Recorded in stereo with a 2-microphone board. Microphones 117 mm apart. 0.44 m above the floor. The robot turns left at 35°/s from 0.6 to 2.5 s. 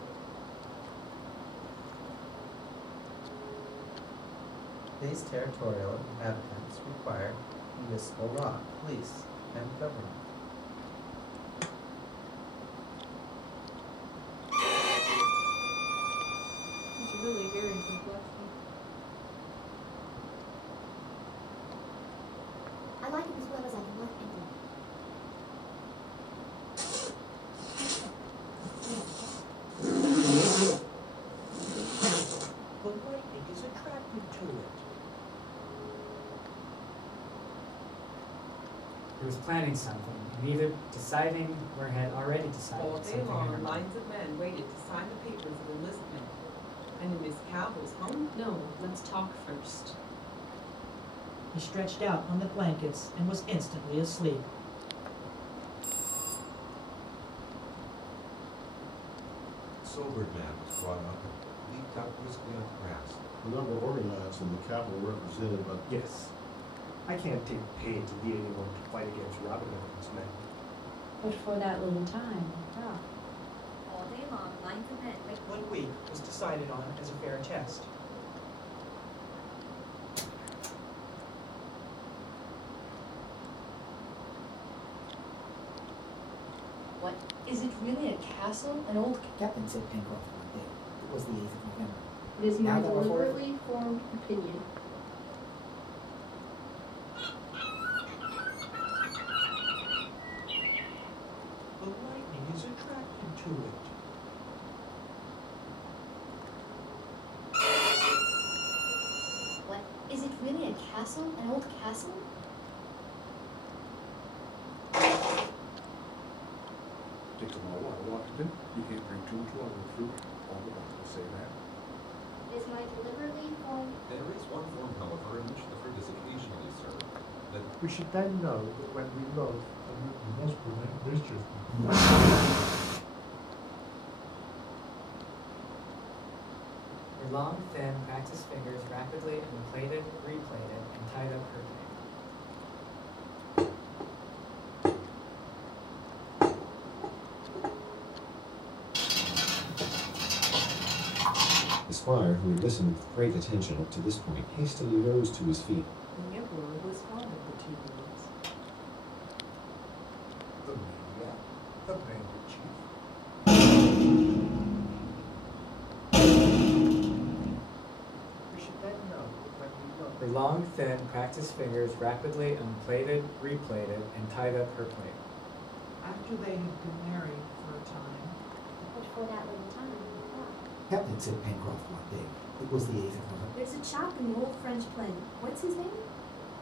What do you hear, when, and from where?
5.0 s a man speaking: 30° left (ahead or behind), 2 m
11.6 s chopping: 85° left, 0.5 m
14.5 s a violin: 75° left (ahead or behind), 2 m
17.0 s a woman speaking: 35° right (ahead or behind), 2.5 m
23.0 s a woman speaking: 15° left (ahead or behind), 0.8 m
26.8 s a zipper: 40° right (ahead or behind), 0.8 m
32.8 s a man speaking: 30° right (ahead or behind), 1.3 m
39.2 s a man speaking: 35° right (ahead or behind), 1.4 m
42.8 s a woman speaking: 45° left (ahead or behind), 1.8 m
48.3 s a woman speaking: 55° left (ahead or behind), 2.5 m
51.5 s a man speaking: 40° right (ahead or behind), 2 m
55.8 s a bell: 40° right (ahead or behind), 1.1 m
59.8 s a man speaking: 55° left (ahead or behind), 3 m
63.4 s a man speaking: 25° left (ahead or behind), 1.3 m
65.9 s a man speaking: 30° left (ahead or behind), 0.9 m
71.2 s a woman speaking: 30° right (ahead or behind), 2 m
73.9 s a woman speaking: 15° right (ahead or behind), 1.9 m
75.5 s a man speaking: 30° left (ahead or behind), 1.7 m
80.2 s a squeak: 55° right (ahead or behind), 1.5 m
87.0 s a woman speaking: 50° right (ahead or behind), 2.0 m
89.4 s a man speaking: 50° left (ahead or behind), 1.1 m
92.4 s a woman speaking: 25° left (ahead or behind), 1.3 m
97.2 s a bird: 40° left (ahead or behind), 1.7 m
100.2 s a bird: 45° left (ahead or behind), 0.6 m
101.8 s a man speaking: 40° right (ahead or behind), 1.8 m
107.5 s a violin: 55° left (ahead or behind), 2 m
109.7 s a woman speaking: 30° right (ahead or behind), 2 m
114.9 s crushing: 35° left (ahead or behind), 3 m
117.4 s a man speaking: 20° left (ahead or behind), 0.8 m
122.5 s a woman speaking: 40° left (ahead or behind), 3 m
124.0 s a man speaking: 45° left (ahead or behind), 1.9 m
127.8 s a man speaking: 25° right (ahead or behind), 0.8 m
130.2 s a man speaking: 50° right (ahead or behind), 1.5 m
131.7 s a whoosh: 35° right (ahead or behind), 0.6 m
137.2 s a man speaking: 35° left (ahead or behind), 1.6 m
143.6 s dishes clattering: 25° right (ahead or behind), 0.6 m
148.9 s dripping: 40° right (ahead or behind), 1.8 m
151.9 s a man speaking: 40° right (ahead or behind), 2.5 m
156.2 s a woman speaking: 15° right (ahead or behind), 0.7 m
158.4 s a snare drum: 50° left (ahead or behind), 2.5 m
160.7 s a man speaking: 25° left (ahead or behind), 1.7 m
163.5 s a rattle: 75° left (ahead or behind), 0.6 m
168.5 s a man speaking: 5° left (ahead or behind), 1.4 m
170.2 s a man speaking: 20° right (ahead or behind), 1.1 m
176.0 s a woman speaking: 30° left (ahead or behind), 2.5 m
178.9 s a woman speaking: 25° right (ahead or behind), 2.0 m
180.9 s a man speaking: 30° right (ahead or behind), 1.2 m
183.6 s a woman speaking: 20° left (ahead or behind), 1.4 m